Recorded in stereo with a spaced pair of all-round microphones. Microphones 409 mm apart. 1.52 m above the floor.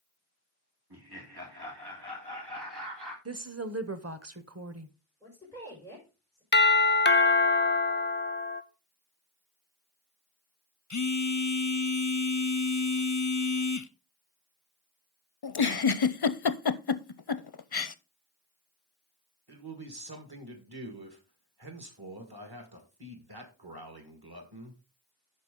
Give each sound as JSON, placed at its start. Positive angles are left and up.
{"t": 0.9, "sound": "laughter", "side_deg": -65, "distance_m": 2.5}
{"t": 3.2, "sound": "a woman speaking", "side_deg": -35, "distance_m": 0.8}
{"t": 5.2, "sound": "a woman speaking", "side_deg": 15, "distance_m": 5.0}
{"t": 6.5, "sound": "a doorbell", "side_deg": 25, "distance_m": 0.5}
{"t": 10.9, "sound": "a phone buzzing", "side_deg": 45, "distance_m": 0.5}
{"t": 15.4, "sound": "a giggle", "side_deg": 65, "distance_m": 0.6}
{"t": 19.5, "sound": "a man speaking", "side_deg": -65, "distance_m": 1.8}